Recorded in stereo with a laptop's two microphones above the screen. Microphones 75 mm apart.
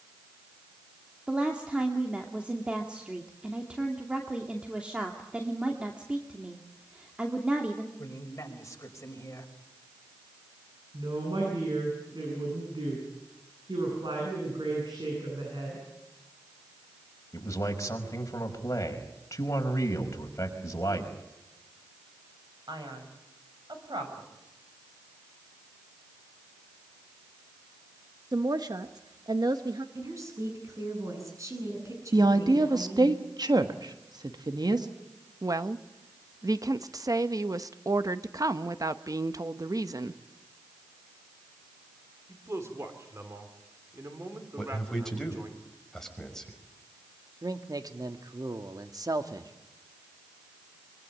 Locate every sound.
1.3 s a woman speaking: 15° right (ahead or behind), 2.5 m
8.0 s a man speaking: 40° left (ahead or behind), 5 m
10.9 s a woman speaking: 75° right (ahead or behind), 9.5 m
17.3 s a man speaking: 40° left (ahead or behind), 5 m
22.7 s a man speaking: 75° right (ahead or behind), 6.5 m
28.3 s a woman speaking: 60° right (ahead or behind), 1.1 m
29.9 s a woman speaking: 45° right (ahead or behind), 9 m
32.1 s a woman speaking: 65° right (ahead or behind), 1.3 m
35.4 s a woman speaking: 50° right (ahead or behind), 0.9 m
42.3 s a man speaking: 40° right (ahead or behind), 3 m
44.6 s a man speaking: 5° left (ahead or behind), 5.5 m
47.4 s a man speaking: 55° right (ahead or behind), 1.8 m